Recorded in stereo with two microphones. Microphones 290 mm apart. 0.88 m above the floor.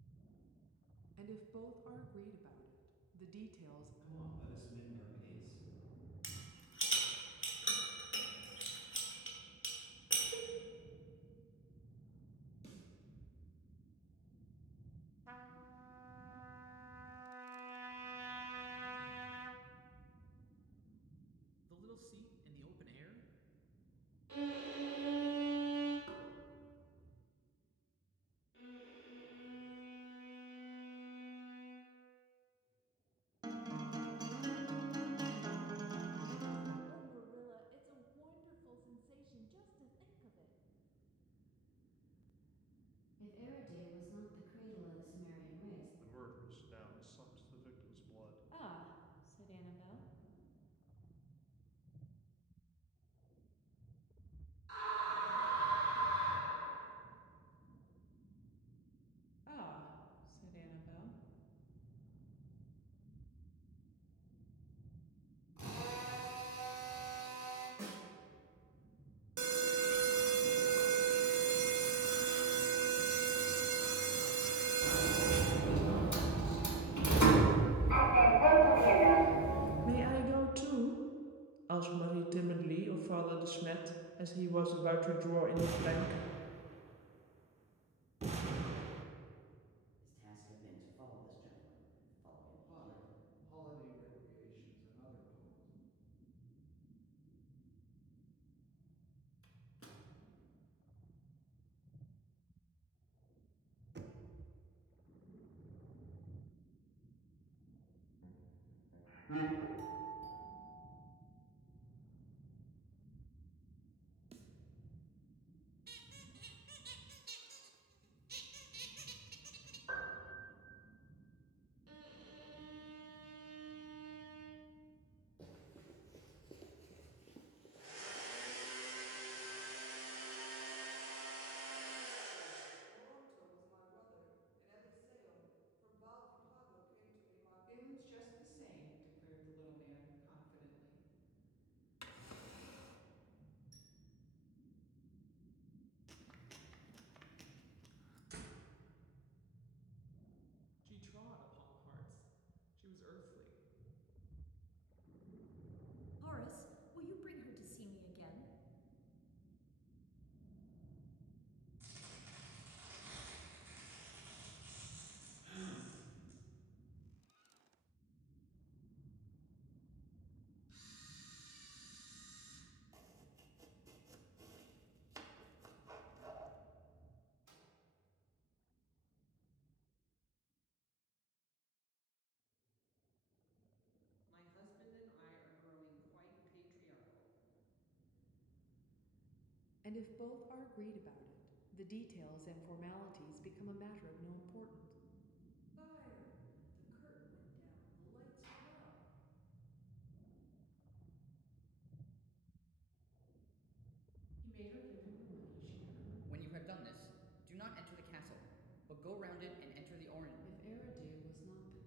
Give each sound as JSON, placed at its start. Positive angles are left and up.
{"t": 1.2, "sound": "a woman speaking", "side_deg": -65, "distance_m": 0.5}
{"t": 4.0, "sound": "a man speaking", "side_deg": 65, "distance_m": 2.5}
{"t": 6.2, "sound": "a rattle", "side_deg": 45, "distance_m": 1.2}
{"t": 10.3, "sound": "a cowbell", "side_deg": -45, "distance_m": 0.8}
{"t": 12.6, "sound": "a snare drum", "side_deg": 20, "distance_m": 3.0}
{"t": 15.3, "sound": "a trumpet", "side_deg": -10, "distance_m": 0.6}
{"t": 21.7, "sound": "a man speaking", "side_deg": -45, "distance_m": 0.5}
{"t": 24.3, "sound": "a violin", "side_deg": -80, "distance_m": 2.0}
{"t": 26.1, "sound": "knocking", "side_deg": -50, "distance_m": 1.3}
{"t": 28.5, "sound": "a violin", "side_deg": 40, "distance_m": 1.5}
{"t": 33.4, "sound": "a guitar", "side_deg": -15, "distance_m": 0.6}
{"t": 36.9, "sound": "a woman speaking", "side_deg": -20, "distance_m": 0.6}
{"t": 43.2, "sound": "a woman speaking", "side_deg": 70, "distance_m": 1.0}
{"t": 46.0, "sound": "a man speaking", "side_deg": 0, "distance_m": 1.0}
{"t": 48.5, "sound": "a woman speaking", "side_deg": 20, "distance_m": 0.8}
{"t": 54.7, "sound": "a scream", "side_deg": -55, "distance_m": 2.5}
{"t": 59.5, "sound": "a woman speaking", "side_deg": 30, "distance_m": 0.8}
{"t": 65.6, "sound": "a drill", "side_deg": 75, "distance_m": 1.8}
{"t": 67.8, "sound": "a snare drum", "side_deg": -10, "distance_m": 2.5}
{"t": 69.4, "sound": "an alarm", "side_deg": -80, "distance_m": 0.6}
{"t": 74.8, "sound": "a sliding door", "side_deg": 80, "distance_m": 1.2}
{"t": 79.8, "sound": "a woman speaking", "side_deg": -30, "distance_m": 0.7}
{"t": 85.6, "sound": "an explosion", "side_deg": -25, "distance_m": 0.7}
{"t": 90.0, "sound": "a man speaking", "side_deg": -15, "distance_m": 1.8}
{"t": 92.7, "sound": "a man speaking", "side_deg": 0, "distance_m": 3.0}
{"t": 99.4, "sound": "a microwave", "side_deg": 50, "distance_m": 1.0}
{"t": 104.0, "sound": "knocking", "side_deg": -40, "distance_m": 0.6}
{"t": 108.2, "sound": "laughter", "side_deg": 60, "distance_m": 1.4}
{"t": 109.8, "sound": "a doorbell", "side_deg": -60, "distance_m": 2.0}
{"t": 114.3, "sound": "a snare drum", "side_deg": -20, "distance_m": 0.7}
{"t": 115.9, "sound": "a squeak", "side_deg": -35, "distance_m": 0.6}
{"t": 119.9, "sound": "a piano", "side_deg": -15, "distance_m": 2.5}
{"t": 121.9, "sound": "a violin", "side_deg": -55, "distance_m": 0.7}
{"t": 125.4, "sound": "running footsteps", "side_deg": 5, "distance_m": 2.0}
{"t": 127.7, "sound": "a blender", "side_deg": 60, "distance_m": 3.0}
{"t": 132.9, "sound": "a woman speaking", "side_deg": -20, "distance_m": 2.0}
{"t": 137.7, "sound": "a woman speaking", "side_deg": 55, "distance_m": 2.5}
{"t": 142.0, "sound": "a drawer", "side_deg": 65, "distance_m": 0.5}
{"t": 143.7, "sound": "a squeak", "side_deg": 55, "distance_m": 1.8}
{"t": 146.1, "sound": "chewing", "side_deg": 0, "distance_m": 0.8}
{"t": 148.3, "sound": "a door slam", "side_deg": -35, "distance_m": 0.7}
{"t": 150.8, "sound": "a woman speaking", "side_deg": -50, "distance_m": 0.7}
{"t": 156.2, "sound": "a woman speaking", "side_deg": 60, "distance_m": 0.6}
{"t": 161.8, "sound": "tearing paper", "side_deg": -10, "distance_m": 1.2}
{"t": 165.4, "sound": "a gasp", "side_deg": -20, "distance_m": 1.4}
{"t": 170.7, "sound": "a camera shutter", "side_deg": 75, "distance_m": 1.7}
{"t": 172.9, "sound": "chopping", "side_deg": -10, "distance_m": 0.5}
{"t": 177.5, "sound": "a microwave", "side_deg": -85, "distance_m": 1.9}
{"t": 184.3, "sound": "a woman speaking", "side_deg": 40, "distance_m": 1.4}
{"t": 189.8, "sound": "a woman speaking", "side_deg": 30, "distance_m": 0.5}
{"t": 195.8, "sound": "a woman speaking", "side_deg": -30, "distance_m": 2.0}
{"t": 198.4, "sound": "a gunshot", "side_deg": 45, "distance_m": 2.5}
{"t": 204.4, "sound": "a woman speaking", "side_deg": -45, "distance_m": 2.0}
{"t": 206.3, "sound": "a man speaking", "side_deg": -30, "distance_m": 0.6}
{"t": 210.4, "sound": "a woman speaking", "side_deg": 25, "distance_m": 0.6}